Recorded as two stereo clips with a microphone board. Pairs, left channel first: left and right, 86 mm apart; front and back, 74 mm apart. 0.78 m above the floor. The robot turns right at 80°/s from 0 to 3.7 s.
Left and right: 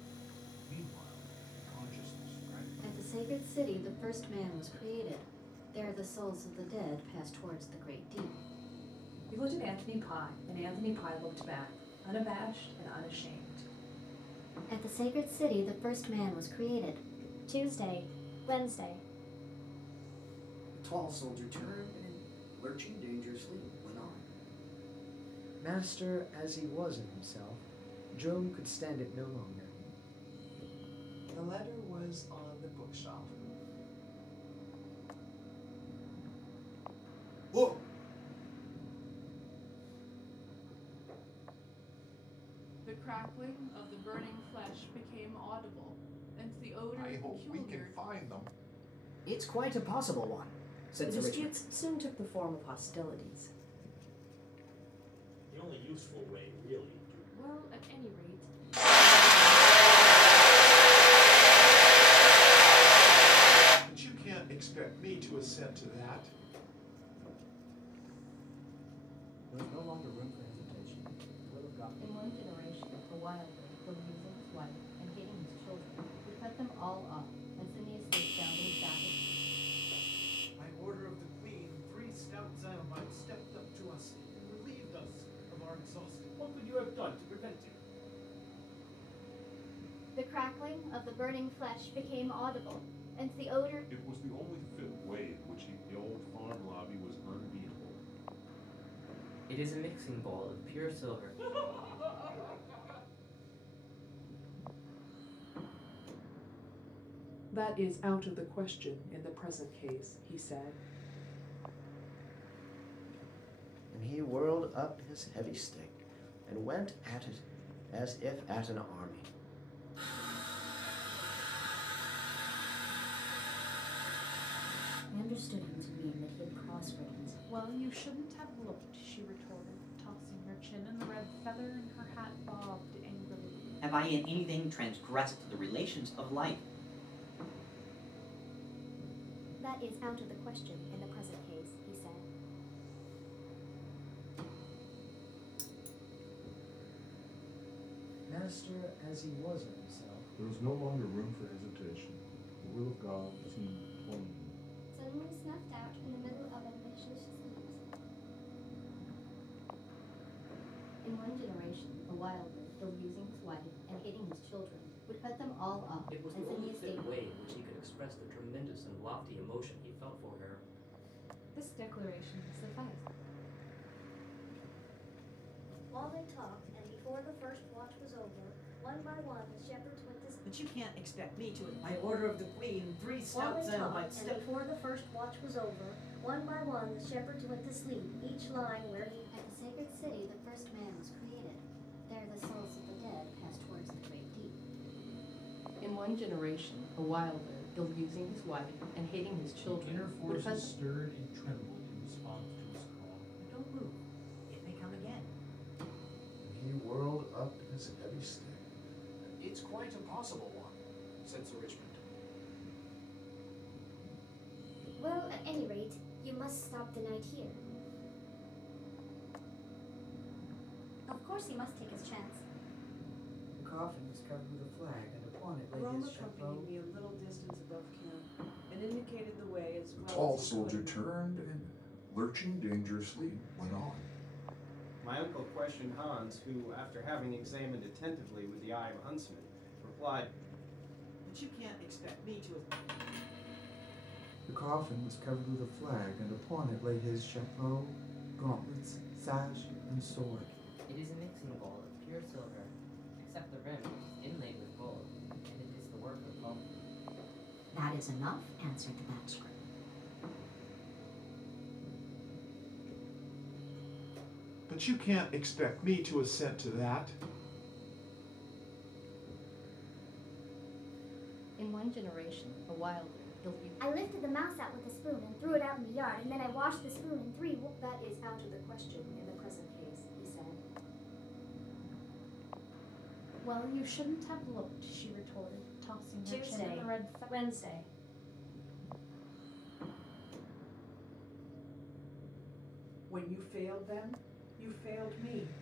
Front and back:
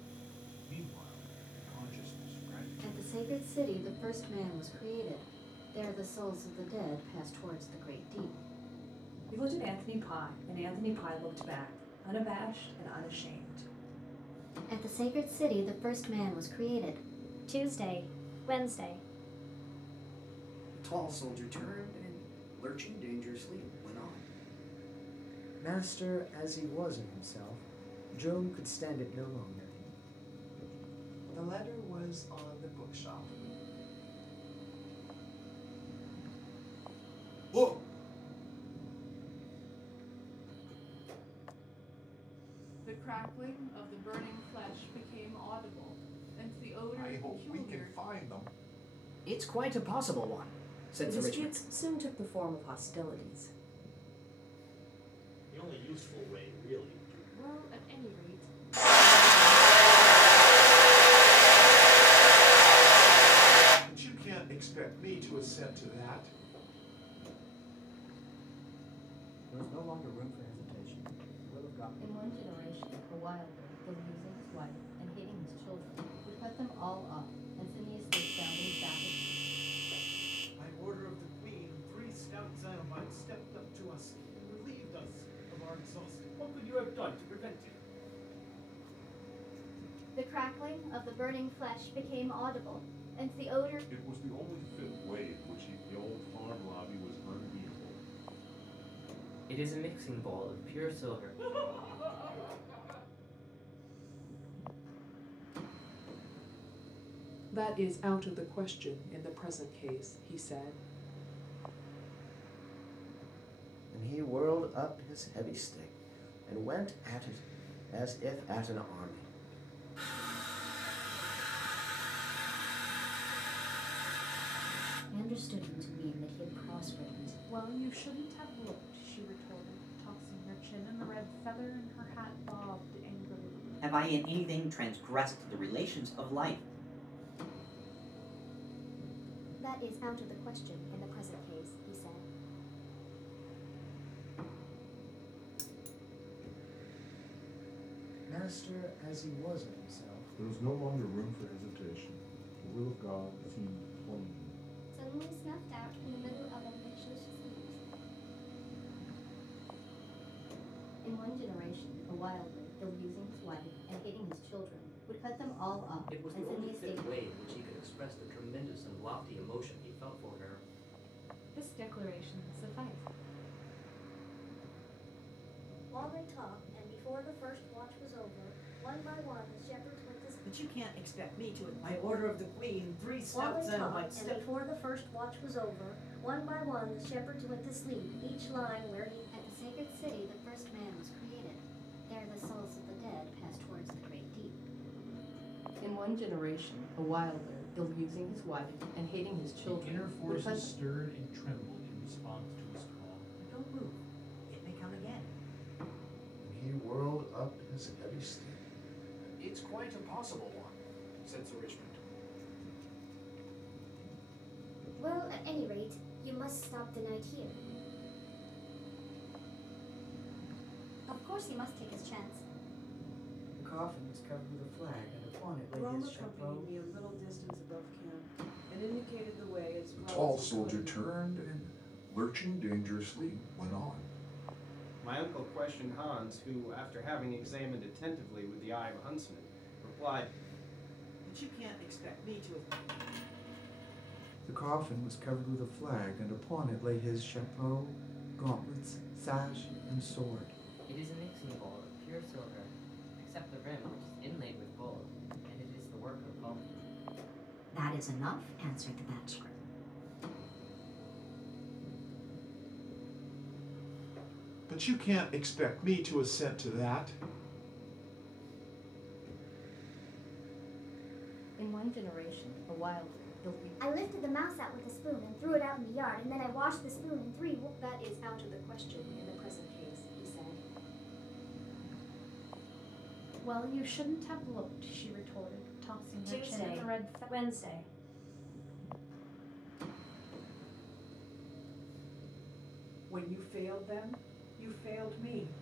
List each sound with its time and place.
0.7 s a man speaking: 115° left, 1.8 m; by 2.7 s 85° right, 1.8 m
2.8 s a woman speaking: 105° left, 1.1 m; by 8.4 s 175° left, 1.1 m
9.3 s a woman speaking: 150° right, 1.3 m
14.7 s a woman speaking: 130° left, 0.8 m
17.5 s a woman speaking: 95° left, 0.6 m
20.7 s a man speaking: 80° right, 1.3 m
25.6 s a man speaking: 25° right, 0.5 m
31.3 s a woman speaking: 50° right, 1.4 m
37.5 s a shout: 85° right, 0.8 m
42.9 s a woman speaking: 20° right, 0.8 m
47.0 s a man speaking: 20° right, 0.7 m
49.3 s a man speaking: 90° left, 0.6 m
51.1 s a woman speaking: 150° left, 0.7 m
55.5 s a man speaking: 80° right, 1.7 m
57.3 s a woman speaking: 50° left, 0.7 m
58.7 s a scream: 15° right, 0.8 m
63.9 s a man speaking: 165° right, 1.2 m
69.5 s a man speaking: 45° right, 0.6 m
72.0 s a woman speaking: 155° right, 1.6 m
78.1 s a bell: 100° left, 0.5 m
80.6 s a man speaking: 160° right, 1.9 m
86.4 s a man speaking: 90° right, 0.9 m
90.2 s a woman speaking: 135° right, 0.8 m
93.9 s a man speaking: 170° right, 0.9 m
95.9 s a man speaking: 5° right, 0.6 m
99.5 s a man speaking: 130° right, 1.1 m
101.4 s laughter: 10° left, 1.0 m
107.5 s a woman speaking: 85° left, 0.5 m
113.9 s a man speaking: 170° right, 0.6 m
120.0 s crushing: 85° right, 0.7 m
125.1 s a woman speaking: 120° left, 0.8 m
127.5 s a woman speaking: 10° left, 0.6 m
133.8 s a man speaking: 165° left, 1.2 m
139.6 s a woman speaking: 25° right, 0.5 m
145.6 s keys jangling: 75° right, 0.5 m
148.3 s a man speaking: 80° right, 2.0 m
150.4 s a man speaking: 30° right, 0.6 m
154.9 s a woman speaking: 85° right, 1.2 m
161.0 s a woman speaking: 30° left, 1.3 m
166.1 s a man speaking: 85° right, 1.5 m
171.6 s a woman speaking: 120° left, 0.6 m
175.9 s a woman speaking: 20° left, 1.3 m
180.4 s a man speaking: 20° left, 0.6 m
181.8 s a man speaking: 5° left, 1.5 m
183.3 s a woman speaking: 85° right, 1.8 m
189.3 s a woman speaking: 110° right, 1.1 m
195.8 s a woman speaking: 170° right, 0.9 m
199.7 s a man speaking: 80° right, 2 m
203.4 s a man speaking: 50° right, 1.2 m
206.4 s a man speaking: 85° right, 1.9 m
209.4 s a man speaking: 95° right, 1.7 m
215.0 s a woman speaking: 140° right, 1.2 m
221.1 s a woman speaking: 160° left, 0.9 m
223.6 s a woman speaking: 80° right, 1.8 m
225.7 s a woman speaking: 145° right, 1.0 m
230.0 s a man speaking: 75° left, 1.1 m
235.0 s a man speaking: 110° right, 0.6 m
241.2 s a man speaking: 135° right, 1.0 m
242.7 s a dropped coin: 155° right, 0.7 m
244.5 s a woman speaking: 80° right, 0.7 m
250.9 s a man speaking: 80° right, 2.0 m
257.7 s a woman speaking: 85° right, 1.9 m
264.7 s a man speaking: 55° left, 0.7 m
271.6 s a woman speaking: 10° left, 0.5 m
273.8 s a woman speaking: 25° left, 0.8 m
277.8 s a woman speaking: 105° left, 1.3 m
283.4 s a woman speaking: 70° left, 0.7 m
286.2 s a woman speaking: 125° right, 1.2 m
293.1 s a woman speaking: 155° right, 1.1 m